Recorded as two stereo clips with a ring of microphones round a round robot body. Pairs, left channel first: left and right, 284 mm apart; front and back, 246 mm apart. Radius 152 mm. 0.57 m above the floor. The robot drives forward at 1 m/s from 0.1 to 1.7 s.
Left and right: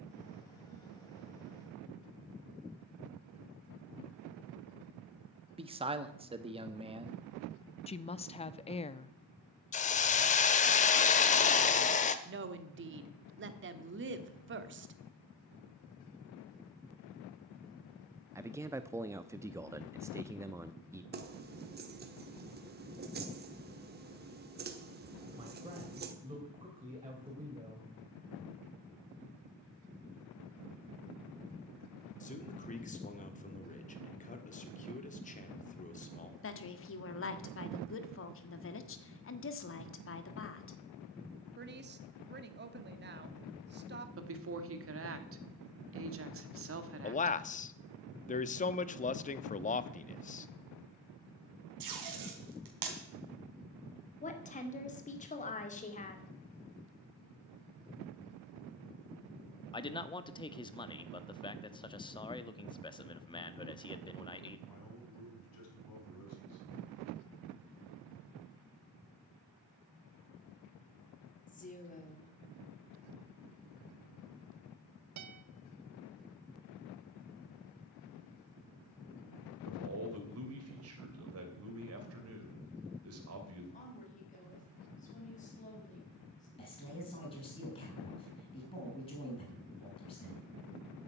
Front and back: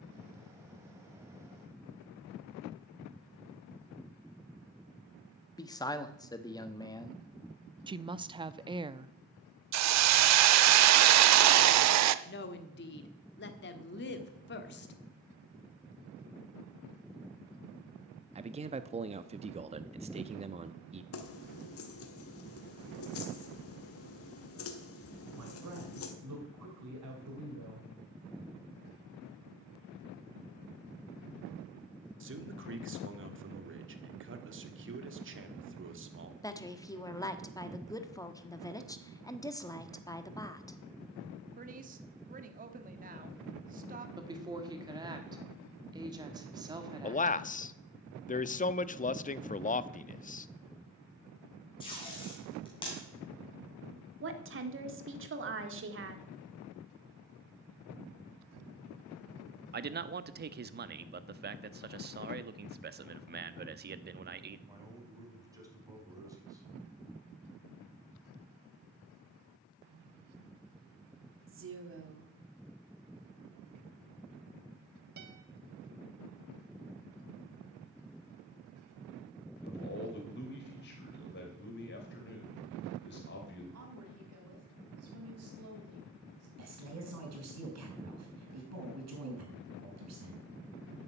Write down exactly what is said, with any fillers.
"Be silent," said the young man. "She must have air." "No, indeed. Let them live first." I began by pulling out fifty gulden and staking them on each. My friend looked quickly out the window. Soon the creek swung out from the ridge and cut a circuitous channel through a small... Better if he were liked by the good folk in the village and disliked by the bad. Bernice, grinning openly now, stopped... But before he could act, Ajax himself had acted. Alas! There is so much lusting for loftiness. What tender, speechful eyes she had. I did not want to take his money, but the fact that such a sorry-looking specimen of manhood as he had been when I ate... My old room was just above Marosa's. Zero. All a gloomy feature of that gloomy afternoon. This obvious... Onward he goeth, swimming slowly. Best lay aside your steel cap, Rolf, before we join them, Alderson.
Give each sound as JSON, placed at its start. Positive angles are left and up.
{"t": 5.6, "sound": "a man speaking", "azimuth_deg": -50, "distance_m": 1.0}
{"t": 7.9, "sound": "a woman speaking", "azimuth_deg": 130, "distance_m": 0.7}
{"t": 9.7, "sound": "a hiss", "azimuth_deg": 160, "distance_m": 0.7}
{"t": 12.2, "sound": "a woman speaking", "azimuth_deg": -45, "distance_m": 1.3}
{"t": 18.4, "sound": "a man speaking", "azimuth_deg": -160, "distance_m": 0.6}
{"t": 21.1, "sound": "keys jangling", "azimuth_deg": -35, "distance_m": 1.3}
{"t": 25.4, "sound": "a man speaking", "azimuth_deg": -165, "distance_m": 2.5}
{"t": 32.2, "sound": "a man speaking", "azimuth_deg": 150, "distance_m": 1.8}
{"t": 36.4, "sound": "a woman speaking", "azimuth_deg": 70, "distance_m": 1.5}
{"t": 41.6, "sound": "a woman speaking", "azimuth_deg": -130, "distance_m": 1.2}
{"t": 44.2, "sound": "a woman speaking", "azimuth_deg": -110, "distance_m": 1.5}
{"t": 47.0, "sound": "a man speaking", "azimuth_deg": 40, "distance_m": 0.7}
{"t": 51.8, "sound": "tape being pulled", "azimuth_deg": -75, "distance_m": 3.0}
{"t": 54.2, "sound": "a woman speaking", "azimuth_deg": 150, "distance_m": 2.0}
{"t": 59.7, "sound": "a man speaking", "azimuth_deg": 155, "distance_m": 0.9}
{"t": 64.7, "sound": "a man speaking", "azimuth_deg": 105, "distance_m": 4.0}
{"t": 71.5, "sound": "a woman speaking", "azimuth_deg": 150, "distance_m": 1.9}
{"t": 75.2, "sound": "a guitar", "azimuth_deg": -120, "distance_m": 0.7}
{"t": 79.6, "sound": "a man speaking", "azimuth_deg": -50, "distance_m": 3.0}
{"t": 83.7, "sound": "a woman speaking", "azimuth_deg": 155, "distance_m": 5.0}
{"t": 86.6, "sound": "a man speaking", "azimuth_deg": 160, "distance_m": 6.0}